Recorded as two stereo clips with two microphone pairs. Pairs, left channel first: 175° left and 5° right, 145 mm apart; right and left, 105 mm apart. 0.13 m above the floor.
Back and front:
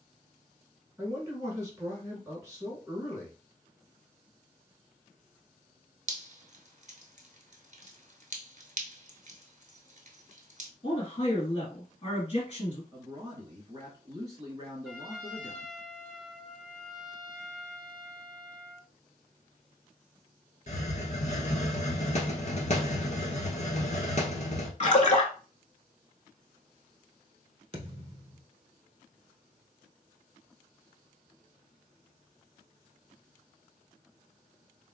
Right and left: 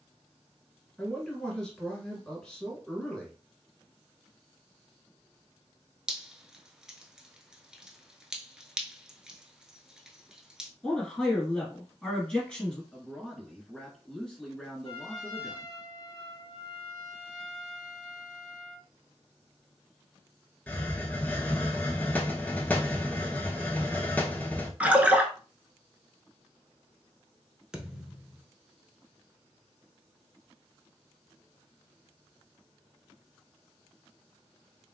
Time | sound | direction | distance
1.0 | a man speaking | 25° right | 1.3 m
6.1 | dripping | 5° left | 0.7 m
10.8 | a man speaking | 175° right | 1.5 m
12.9 | a man speaking | 10° right | 1.3 m
14.8 | a trumpet | 95° right | 1.2 m
20.7 | a hiss | 165° right | 0.7 m
24.8 | a splash | 160° left | 0.6 m
27.7 | a thud | 10° left | 0.7 m